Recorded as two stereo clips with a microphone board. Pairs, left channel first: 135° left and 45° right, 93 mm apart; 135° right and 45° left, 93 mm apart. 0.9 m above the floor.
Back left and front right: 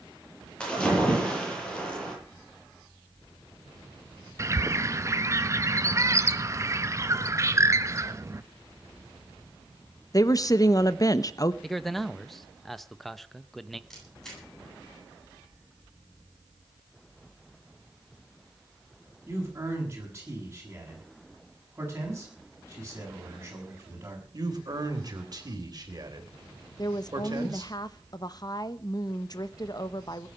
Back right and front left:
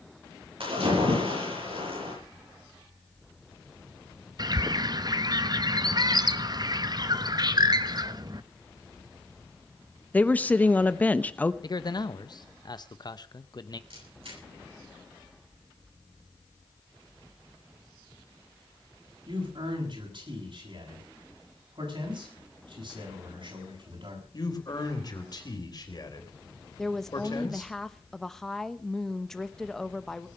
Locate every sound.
0.6 s a splash: 55° left, 9 m
4.4 s a bird: 10° left, 0.8 m
10.1 s a woman speaking: 160° left, 0.9 m
11.6 s a man speaking: 140° right, 0.8 m
13.9 s a camera shutter: 50° left, 9 m
19.3 s a man speaking: 20° left, 7.5 m
24.3 s a man speaking: 90° right, 4 m
26.8 s a woman speaking: 140° left, 1.0 m